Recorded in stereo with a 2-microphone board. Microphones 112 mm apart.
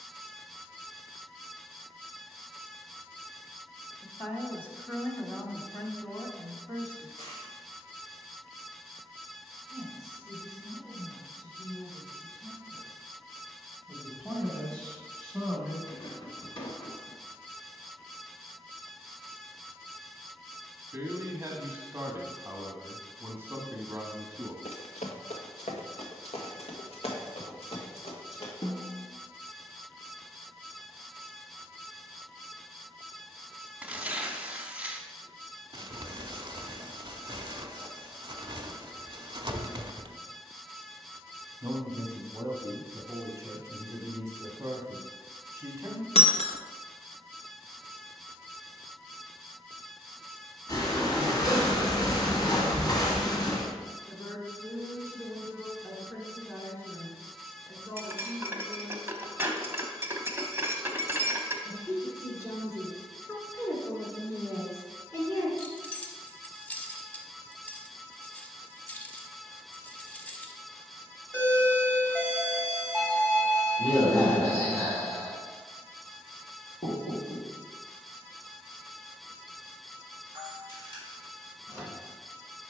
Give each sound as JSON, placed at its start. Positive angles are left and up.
{"t": 4.0, "sound": "a woman speaking", "side_deg": 15, "distance_m": 1.1}
{"t": 7.2, "sound": "a dropped coin", "side_deg": 85, "distance_m": 2.5}
{"t": 9.7, "sound": "a woman speaking", "side_deg": 55, "distance_m": 2.5}
{"t": 13.9, "sound": "a man speaking", "side_deg": 5, "distance_m": 1.9}
{"t": 15.9, "sound": "a rattle", "side_deg": 45, "distance_m": 1.3}
{"t": 20.9, "sound": "a man speaking", "side_deg": -20, "distance_m": 1.2}
{"t": 24.6, "sound": "running footsteps", "side_deg": 80, "distance_m": 0.9}
{"t": 28.6, "sound": "a snare drum", "side_deg": 50, "distance_m": 1.1}
{"t": 33.8, "sound": "tearing paper", "side_deg": -10, "distance_m": 0.7}
{"t": 35.7, "sound": "crumpling", "side_deg": -40, "distance_m": 0.7}
{"t": 41.6, "sound": "a man speaking", "side_deg": -25, "distance_m": 1.1}
{"t": 46.1, "sound": "breaking glass", "side_deg": 75, "distance_m": 0.6}
{"t": 50.7, "sound": "breathing", "side_deg": 35, "distance_m": 1.8}
{"t": 54.1, "sound": "a woman speaking", "side_deg": 20, "distance_m": 2.0}
{"t": 58.0, "sound": "cutlery clinking", "side_deg": -20, "distance_m": 0.7}
{"t": 61.6, "sound": "a woman speaking", "side_deg": 25, "distance_m": 2.0}
{"t": 65.6, "sound": "keys jangling", "side_deg": 15, "distance_m": 0.7}
{"t": 71.3, "sound": "a doorbell", "side_deg": 15, "distance_m": 1.7}
{"t": 76.8, "sound": "knocking", "side_deg": 70, "distance_m": 3.0}
{"t": 80.3, "sound": "a camera shutter", "side_deg": 40, "distance_m": 3.0}
{"t": 81.7, "sound": "a microwave", "side_deg": 0, "distance_m": 1.8}